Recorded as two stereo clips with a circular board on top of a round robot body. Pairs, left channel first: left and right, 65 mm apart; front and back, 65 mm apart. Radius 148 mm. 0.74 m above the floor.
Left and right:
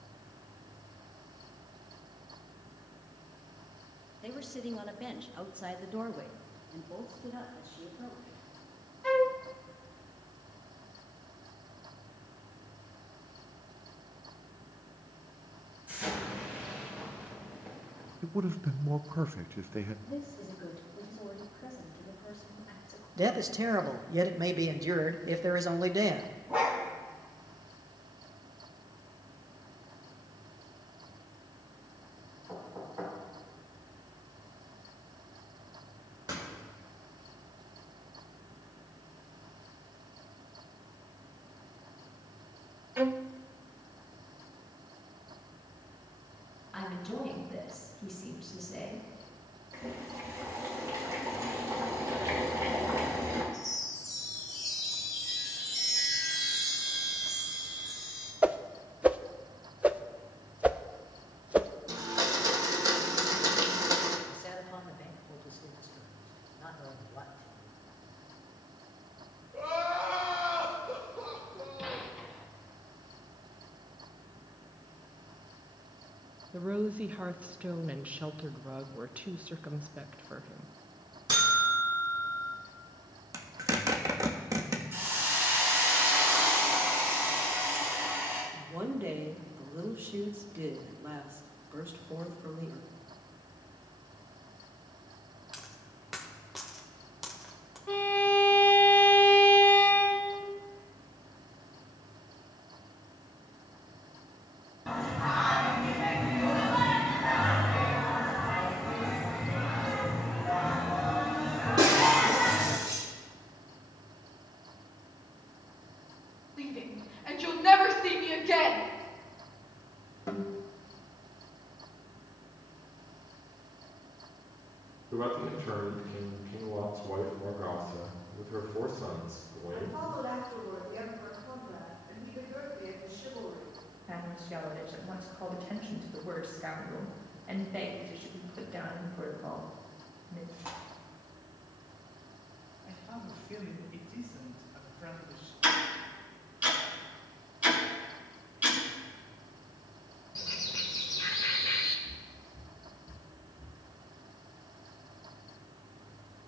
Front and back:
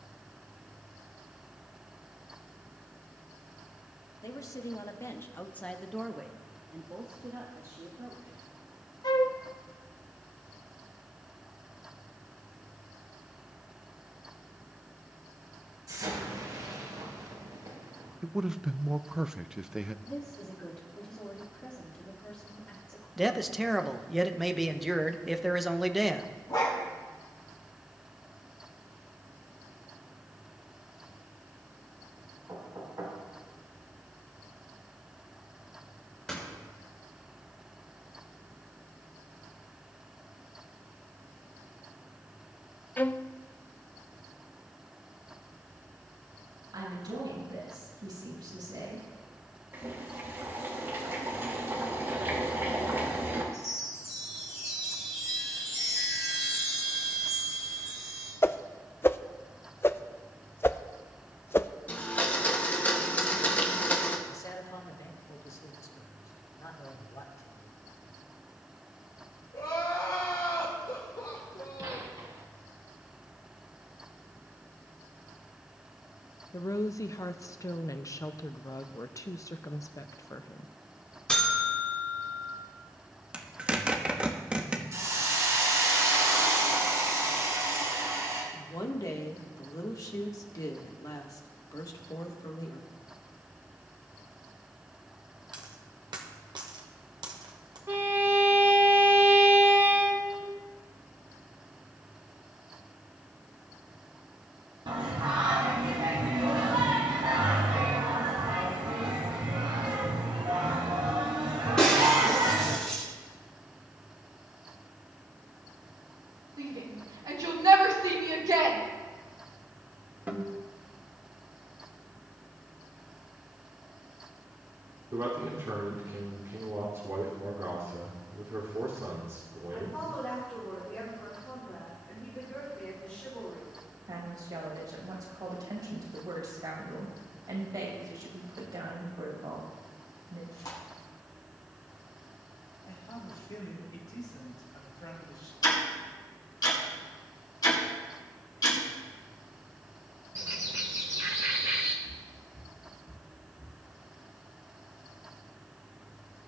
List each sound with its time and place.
4.2 s a woman speaking: 5° left, 1.5 m; by 8.4 s 145° right, 2 m
9.0 s a flute: 10° left, 0.8 m
15.9 s an explosion: 155° right, 5 m
18.2 s a man speaking: 105° right, 0.5 m
20.1 s a woman speaking: 60° left, 2 m
23.2 s a man speaking: 95° right, 0.9 m
26.5 s a dog barking: 25° right, 5.5 m
32.5 s knocking: 145° right, 5 m
36.3 s a door slam: 85° right, 4.5 m
43.0 s a violin: 50° right, 0.5 m
46.7 s a woman speaking: 175° left, 6 m
49.7 s boiling: 130° right, 3 m
53.5 s a chime: 135° left, 0.5 m
58.4 s a whoosh: 30° right, 0.6 m
61.9 s a blender: 65° right, 1.4 m
64.3 s a man speaking: 30° left, 2 m
69.5 s crying: 20° right, 6 m
71.8 s a gunshot: 175° right, 1.9 m
76.5 s a woman speaking: 25° right, 0.6 m
81.3 s a buzzer: 80° right, 3.5 m
83.3 s a zipper: 110° right, 1.4 m
84.9 s a hiss: 140° right, 4 m
88.5 s a woman speaking: 35° right, 1.6 m
95.5 s a dropped coin: straight behind, 0.9 m
97.9 s a violin: 145° left, 1.4 m
104.9 s singing: straight behind, 1.1 m
111.8 s breaking glass: 80° right, 4.5 m
116.6 s a shout: 175° left, 3 m
120.3 s a guitar: 120° left, 1.8 m
125.1 s a man speaking: 135° right, 2.5 m
129.7 s a woman speaking: 75° right, 6.5 m
134.1 s a woman speaking: 160° right, 5 m
140.5 s tearing paper: 25° right, 5 m
142.8 s a man speaking: 25° right, 4.5 m
145.6 s ticking: 25° right, 6 m
150.3 s a bird: 130° left, 0.6 m
152.1 s footsteps: 145° right, 4 m; by 153.8 s 115° right, 4.5 m